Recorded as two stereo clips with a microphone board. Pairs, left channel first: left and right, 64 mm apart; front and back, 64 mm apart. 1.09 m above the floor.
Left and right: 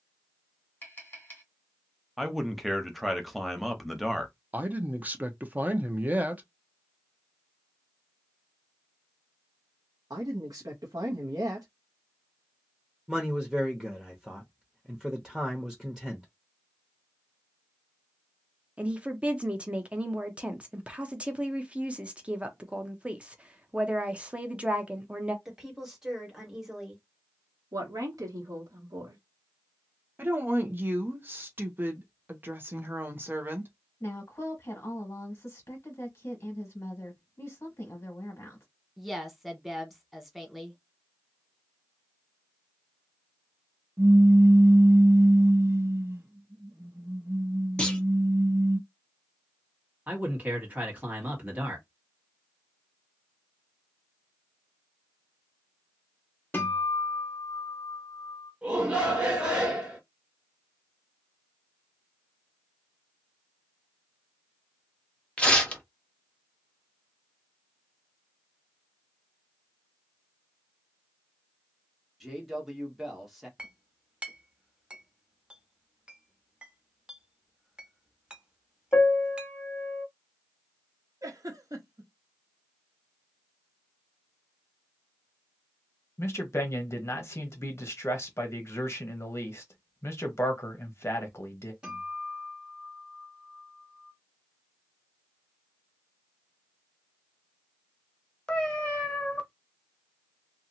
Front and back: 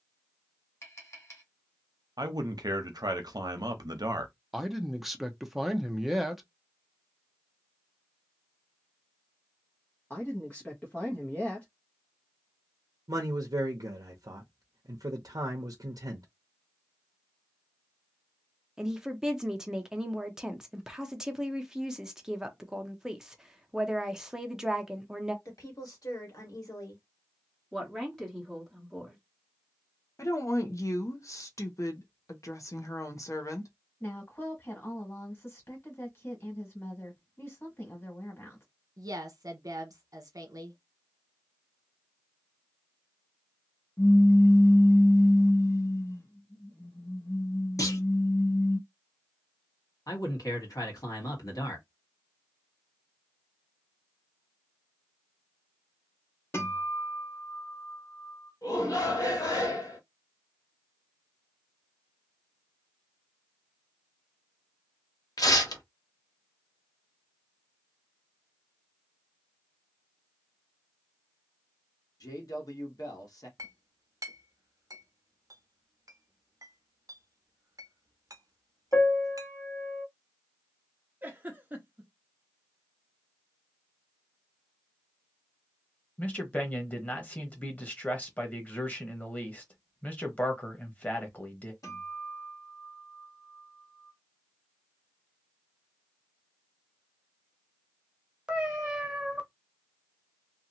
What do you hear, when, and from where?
0.8 s tapping: 35° left, 1.6 m
2.2 s a man speaking: straight behind, 0.7 m
4.5 s a man speaking: 95° right, 0.6 m
10.1 s a man speaking: 75° right, 0.9 m
13.1 s a man speaking: 175° right, 0.6 m
18.8 s a woman speaking: 115° right, 0.6 m
25.4 s a woman speaking: 10° right, 1.7 m
27.7 s a woman speaking: 85° right, 1.3 m
30.2 s a woman speaking: 35° right, 0.8 m
34.0 s a woman speaking: 50° left, 1.5 m
39.0 s a woman speaking: straight behind, 1.1 m
44.0 s a pop: 40° right, 0.8 m
47.8 s a clunk: 15° left, 1.1 m
50.1 s a man speaking: 25° right, 1.6 m
56.5 s a guitar: 35° left, 1.2 m
58.6 s a shout: 20° right, 1.8 m
65.4 s tearing paper: 20° left, 0.9 m
72.2 s a man speaking: 5° right, 1.4 m
73.6 s a clink: 165° right, 0.7 m
78.9 s a piano: 50° left, 0.8 m
81.2 s a giggle: 115° right, 0.8 m
86.2 s a man speaking: 60° left, 1.0 m
91.8 s a guitar: 15° right, 1.9 m
98.5 s a cat meowing: 135° left, 0.8 m